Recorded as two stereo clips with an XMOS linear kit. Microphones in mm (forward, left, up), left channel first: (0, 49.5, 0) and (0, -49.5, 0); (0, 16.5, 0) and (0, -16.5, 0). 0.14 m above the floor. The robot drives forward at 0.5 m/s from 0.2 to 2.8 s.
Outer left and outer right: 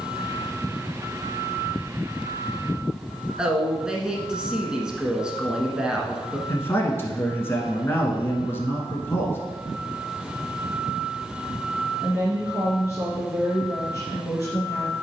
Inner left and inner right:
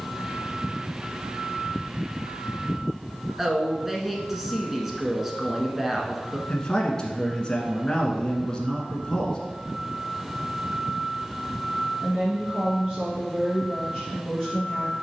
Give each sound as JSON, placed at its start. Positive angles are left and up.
{"t": 3.4, "sound": "a woman speaking", "side_deg": -10, "distance_m": 1.3}
{"t": 6.5, "sound": "a man speaking", "side_deg": 25, "distance_m": 1.3}
{"t": 12.0, "sound": "a woman speaking", "side_deg": -20, "distance_m": 1.8}